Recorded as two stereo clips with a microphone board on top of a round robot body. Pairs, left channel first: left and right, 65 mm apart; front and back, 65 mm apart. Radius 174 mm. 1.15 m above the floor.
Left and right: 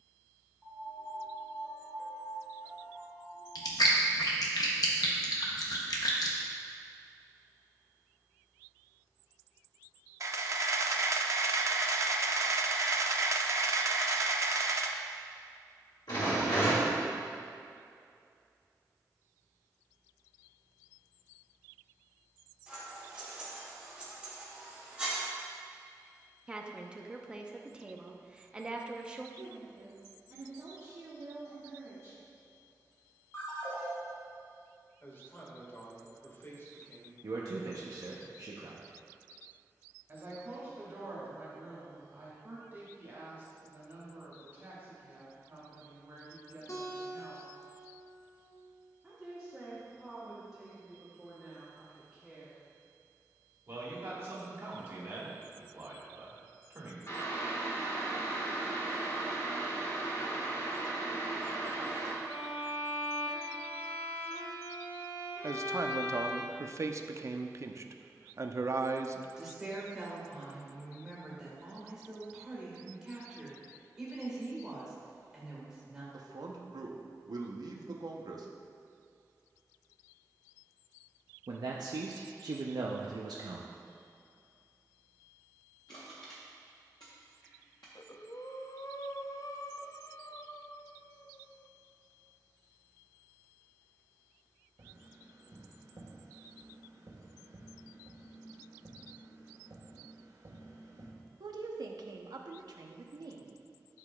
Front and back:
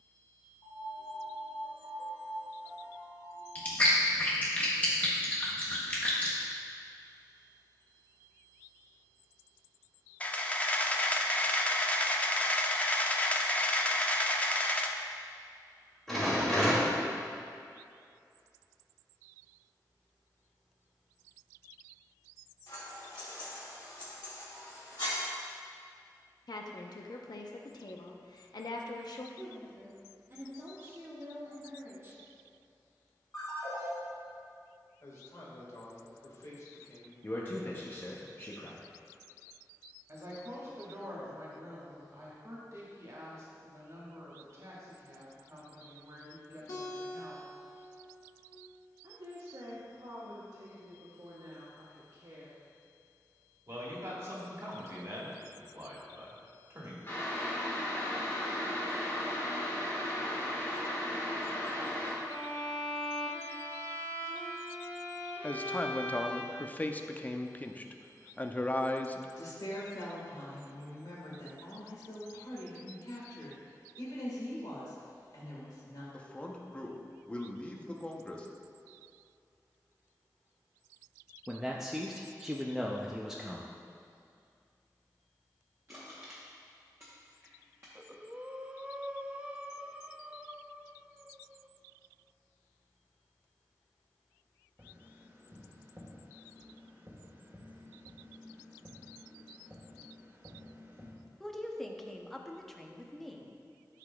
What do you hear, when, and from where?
0.6 s a piano: 5° right, 1.4 m
3.5 s chewing: 70° left, 0.8 m
10.2 s a camera shutter: 65° right, 0.8 m
16.1 s a rattle: 85° left, 2.0 m
22.7 s scissors: 15° right, 1.7 m
26.5 s a woman speaking: 15° right, 0.8 m
29.4 s a woman speaking: 130° right, 1.5 m
33.3 s a ringtone: 45° left, 0.7 m
35.0 s a man speaking: 40° left, 1.8 m
37.2 s a man speaking: 60° right, 0.7 m
40.1 s a woman speaking: 140° right, 1.8 m
46.7 s a guitar: 45° left, 0.8 m
49.0 s a woman speaking: straight behind, 1.1 m
53.7 s a man speaking: 140° right, 1.7 m
57.1 s boiling: 50° left, 1.7 m
62.2 s a violin: 70° left, 2 m
65.4 s a man speaking: 60° right, 0.6 m
69.4 s a woman speaking: 10° right, 1.8 m
76.1 s a man speaking: 75° right, 0.8 m
81.5 s a man speaking: 95° right, 0.5 m
85.9 s crushing: 120° left, 0.7 m
88.0 s breathing: 110° left, 0.5 m
94.8 s tapping: 120° right, 1.4 m
101.4 s a woman speaking: 85° right, 0.8 m